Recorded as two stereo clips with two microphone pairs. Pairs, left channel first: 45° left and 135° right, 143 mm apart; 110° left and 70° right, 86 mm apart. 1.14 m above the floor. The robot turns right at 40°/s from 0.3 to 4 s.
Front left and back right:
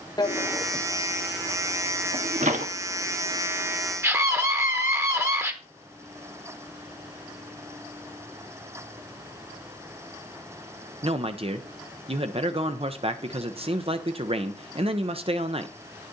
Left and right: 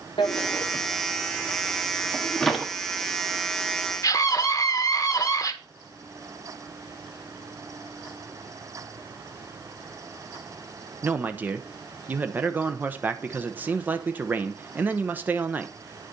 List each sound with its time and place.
0.2 s a drawer: 105° left, 1.3 m; by 2.7 s 155° right, 1.3 m
4.0 s a scream: 155° left, 1.0 m
11.0 s a man speaking: 135° right, 0.8 m